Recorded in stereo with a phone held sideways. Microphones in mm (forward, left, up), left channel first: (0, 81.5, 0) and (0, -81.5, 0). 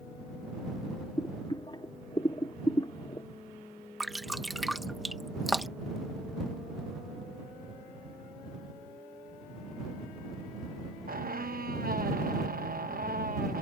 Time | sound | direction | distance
1.2 | boiling | 30° left (ahead or behind) | ?
4.0 | dripping | centre (ahead or behind) | ?
11.1 | a squeak | 65° right (ahead or behind) | ?